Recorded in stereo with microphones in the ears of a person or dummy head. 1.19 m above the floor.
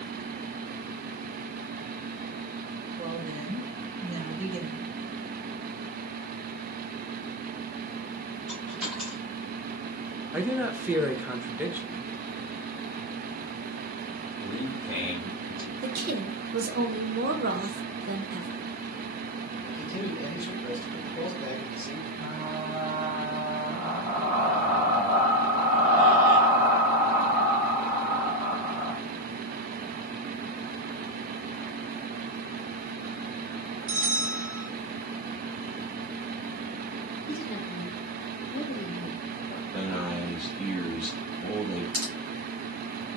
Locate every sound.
3.0 s a woman speaking: 40° right (ahead or behind), 0.9 m
8.5 s a dropped coin: centre (ahead or behind), 2.5 m
10.3 s a man speaking: 10° right (ahead or behind), 0.6 m
14.4 s a man speaking: 20° right (ahead or behind), 2 m
15.8 s a woman speaking: 45° right (ahead or behind), 0.6 m
19.6 s a man speaking: 15° left (ahead or behind), 2 m
22.2 s frying: 25° right (ahead or behind), 2.5 m
33.9 s a bell: 55° right (ahead or behind), 0.7 m
37.3 s a woman speaking: 45° left (ahead or behind), 0.8 m
39.7 s a man speaking: 5° right (ahead or behind), 1.2 m
41.9 s a pop: 25° right (ahead or behind), 1.2 m